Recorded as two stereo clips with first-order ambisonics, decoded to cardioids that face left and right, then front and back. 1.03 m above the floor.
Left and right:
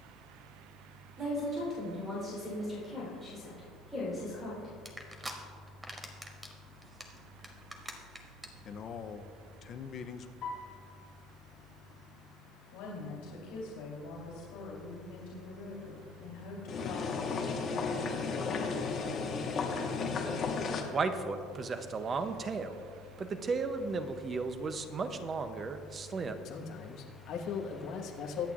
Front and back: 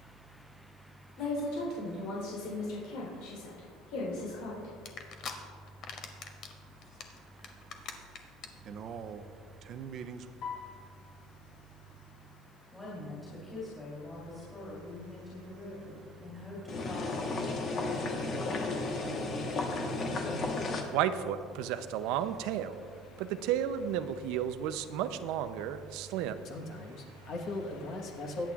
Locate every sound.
1.2 s a woman speaking: 30° right, 3.5 m; by 4.7 s straight ahead, 4 m
4.8 s crushing: 15° right, 0.9 m
8.7 s a man speaking: 140° left, 0.5 m
10.4 s a piano: 40° left, 3 m
12.7 s a woman speaking: 80° left, 3 m
16.7 s boiling: 45° left, 1.0 m
20.9 s a man speaking: 155° right, 0.6 m
26.4 s a man speaking: 50° left, 1.3 m